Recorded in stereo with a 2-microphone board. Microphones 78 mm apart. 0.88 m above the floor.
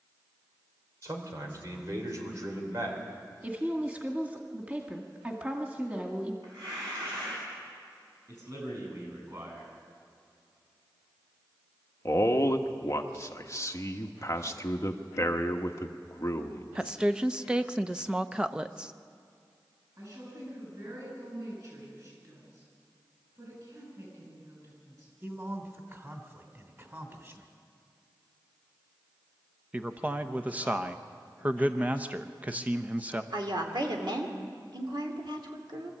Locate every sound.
1.0 s a man speaking: 45° right (ahead or behind), 4 m
3.4 s a woman speaking: 20° right (ahead or behind), 1.9 m
6.4 s tearing paper: 65° right (ahead or behind), 9 m
8.3 s a man speaking: 45° right (ahead or behind), 7 m
12.1 s a man speaking: 40° left (ahead or behind), 1.2 m
16.8 s a woman speaking: 10° right (ahead or behind), 0.7 m
20.0 s a woman speaking: 45° right (ahead or behind), 8 m
25.2 s a man speaking: 30° right (ahead or behind), 3 m
29.7 s a man speaking: 20° right (ahead or behind), 0.8 m
33.3 s a woman speaking: 75° right (ahead or behind), 2.5 m